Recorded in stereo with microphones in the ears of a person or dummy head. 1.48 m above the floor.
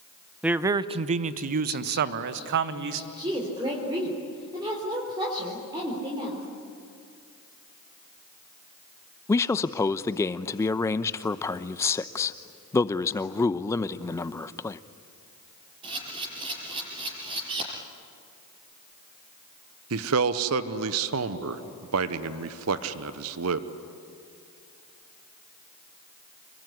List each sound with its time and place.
0.4 s a man speaking: 5° right (ahead or behind), 0.5 m; by 3.1 s 60° right (ahead or behind), 1.6 m
3.2 s a woman speaking: 25° right (ahead or behind), 3.5 m
9.3 s a man speaking: 15° left (ahead or behind), 0.8 m
15.8 s a camera shutter: 30° right (ahead or behind), 6.5 m
19.9 s a man speaking: 70° right (ahead or behind), 1.1 m